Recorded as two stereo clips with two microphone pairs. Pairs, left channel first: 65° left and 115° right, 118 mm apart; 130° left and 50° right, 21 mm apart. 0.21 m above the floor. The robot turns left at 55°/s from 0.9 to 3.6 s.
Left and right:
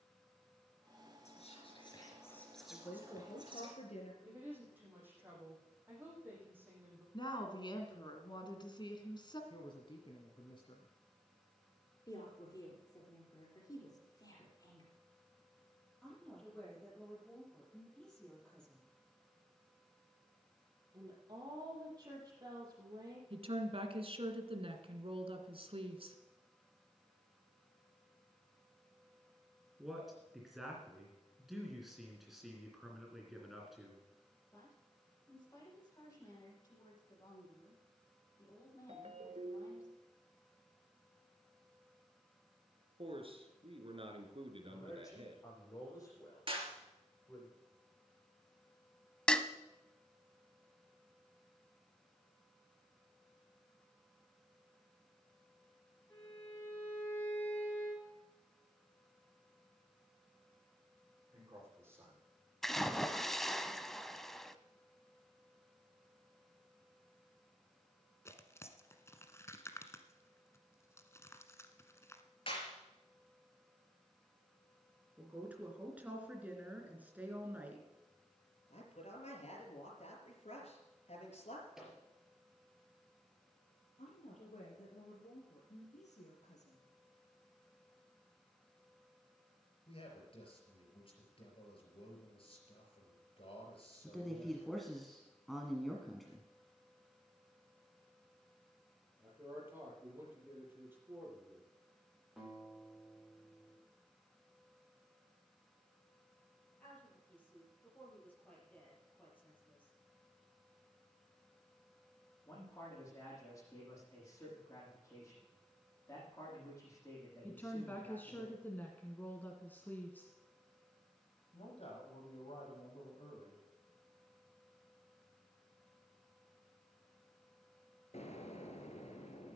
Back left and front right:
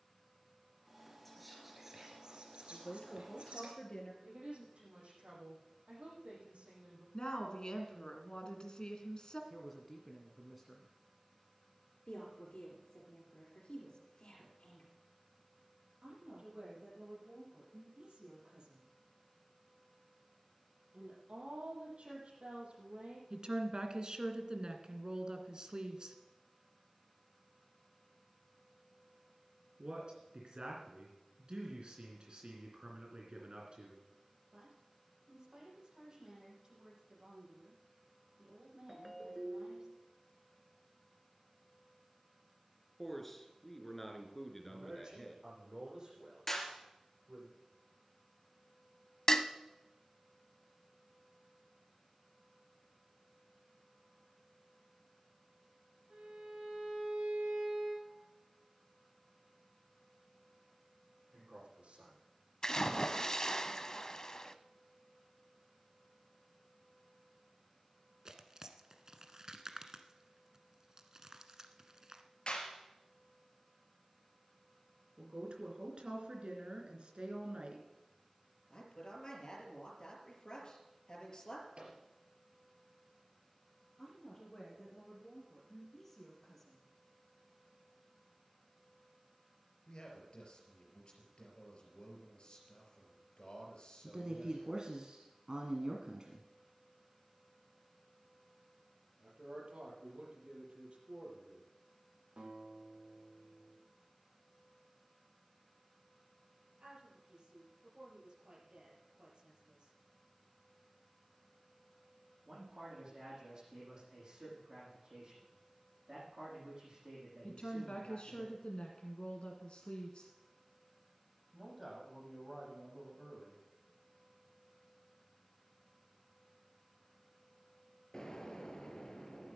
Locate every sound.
1.2 s whispering: 50° left, 2.5 m; by 3.7 s 75° right, 2.5 m
2.7 s a woman speaking: 130° left, 4.5 m; by 4.1 s 80° left, 4.5 m
4.2 s a woman speaking: 40° right, 7 m
7.1 s a woman speaking: 100° left, 2.5 m
9.5 s a man speaking: 40° left, 1.6 m
12.1 s a woman speaking: 115° left, 3.5 m
16.0 s a woman speaking: 20° right, 6.5 m
20.9 s a woman speaking: 60° right, 6.5 m
23.3 s a woman speaking: 90° right, 1.9 m
29.8 s a man speaking: 25° right, 2.5 m
34.5 s a woman speaking: straight ahead, 7.5 m
38.9 s a ringtone: 130° right, 1.4 m
43.0 s a man speaking: 150° right, 2.5 m
44.7 s a man speaking: straight ahead, 8.5 m
46.5 s a clap: 155° right, 4 m
49.3 s dishes clattering: 130° left, 0.8 m
56.1 s a violin: 10° right, 7.5 m
61.3 s a man speaking: 45° right, 8 m
62.6 s a splash: 140° left, 0.7 m
68.2 s tearing paper: straight ahead, 1.2 m
72.5 s a clap: 100° left, 3.5 m
75.2 s a woman speaking: 40° right, 3.5 m
78.7 s a man speaking: 80° left, 5 m
81.8 s a microwave: 30° right, 4 m
84.0 s a woman speaking: 55° left, 4 m
89.9 s a man speaking: 100° left, 4.5 m
94.0 s a man speaking: 25° right, 1.5 m
99.2 s a man speaking: 45° right, 6.5 m
102.4 s a guitar: 25° right, 6.5 m
106.8 s a woman speaking: 15° right, 6.5 m
112.5 s a man speaking: 5° right, 9 m
117.4 s a woman speaking: 130° left, 1.6 m
121.5 s a man speaking: 35° left, 6 m
128.1 s an explosion: 75° left, 1.5 m